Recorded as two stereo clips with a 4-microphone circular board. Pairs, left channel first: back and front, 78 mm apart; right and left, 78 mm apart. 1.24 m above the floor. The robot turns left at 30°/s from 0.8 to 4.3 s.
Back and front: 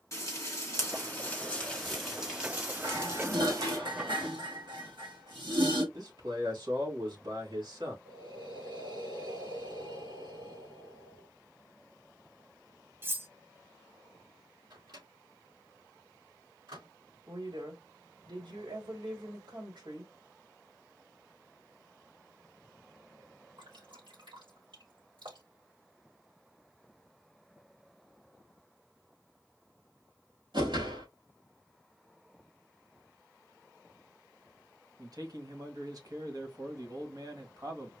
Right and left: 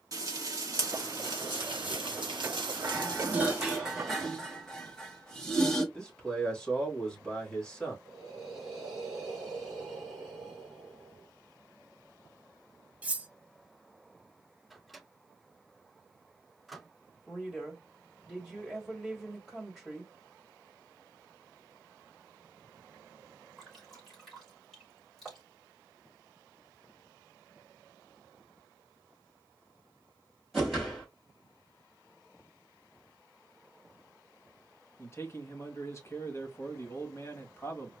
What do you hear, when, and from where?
0.1 s frying: 125° left, 1.9 m; by 3.8 s 35° left, 1.9 m
2.8 s dishes clattering: 35° left, 1.6 m; by 5.8 s 10° right, 1.6 m
5.9 s a man speaking: 10° right, 3 m
8.1 s breathing: straight ahead, 3 m
13.0 s cutlery clinking: 30° left, 0.5 m
14.7 s a microwave: straight ahead, 2 m
17.3 s a woman speaking: 5° left, 3.5 m
23.6 s dripping: straight ahead, 3.5 m
30.5 s a whoosh: straight ahead, 3.5 m
35.0 s a man speaking: 35° right, 1.4 m